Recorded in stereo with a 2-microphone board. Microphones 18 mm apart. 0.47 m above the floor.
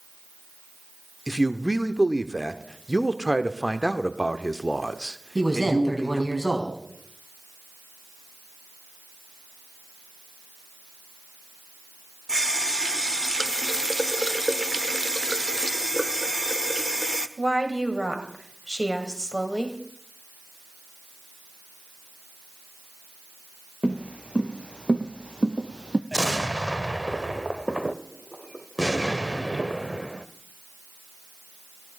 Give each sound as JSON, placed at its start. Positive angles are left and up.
{"t": 1.3, "sound": "a man speaking", "side_deg": -35, "distance_m": 0.9}
{"t": 5.3, "sound": "a man speaking", "side_deg": 10, "distance_m": 3.5}
{"t": 12.3, "sound": "a running tap", "side_deg": -35, "distance_m": 0.8}
{"t": 17.4, "sound": "a woman speaking", "side_deg": -40, "distance_m": 2.5}
{"t": 23.8, "sound": "footsteps", "side_deg": -65, "distance_m": 1.7}
{"t": 26.1, "sound": "an explosion", "side_deg": 0, "distance_m": 0.9}